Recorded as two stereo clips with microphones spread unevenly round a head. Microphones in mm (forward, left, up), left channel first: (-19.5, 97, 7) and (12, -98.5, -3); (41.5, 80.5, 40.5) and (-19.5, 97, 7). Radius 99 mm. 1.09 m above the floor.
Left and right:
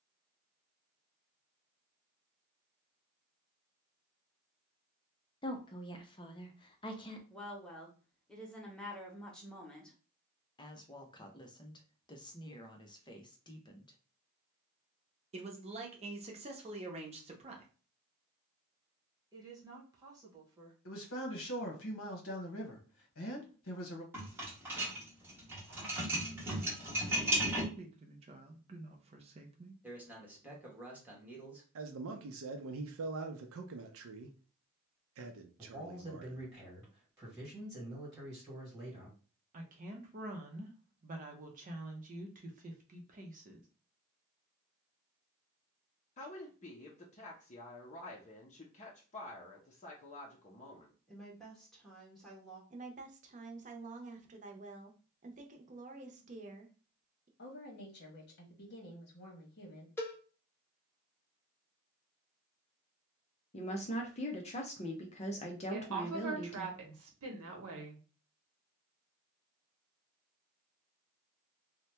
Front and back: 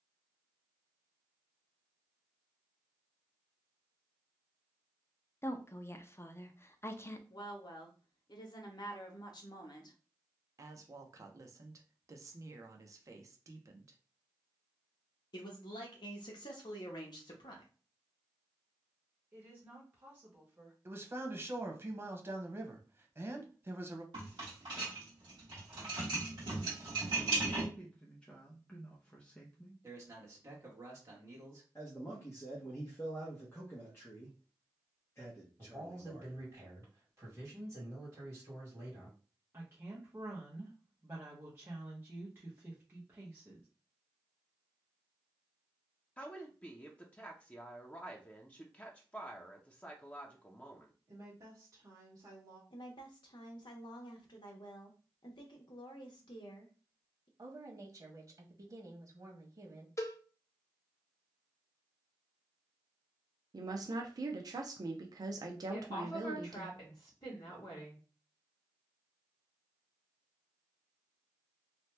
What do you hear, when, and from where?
5.4 s a woman speaking: 60° left, 0.5 m
7.3 s a woman speaking: 10° left, 0.8 m
10.6 s a woman speaking: 170° left, 0.7 m
15.3 s a man speaking: 35° right, 0.7 m
19.3 s a woman speaking: 150° right, 1.2 m
20.9 s a man speaking: 125° left, 1.0 m
24.1 s a rattle: 160° right, 1.2 m
27.8 s a man speaking: 120° right, 0.5 m
29.8 s a man speaking: 160° right, 1.2 m
31.8 s a man speaking: 95° right, 0.6 m
35.6 s a man speaking: 160° right, 1.8 m
39.5 s a woman speaking: 135° right, 0.6 m
46.2 s a woman speaking: 85° left, 0.6 m
51.1 s a woman speaking: 170° right, 1.4 m
52.7 s a woman speaking: 25° right, 0.6 m
57.4 s a woman speaking: 140° left, 1.2 m
60.0 s a cowbell: 20° left, 0.8 m
63.5 s a woman speaking: 160° left, 0.5 m
65.7 s a woman speaking: 75° right, 1.0 m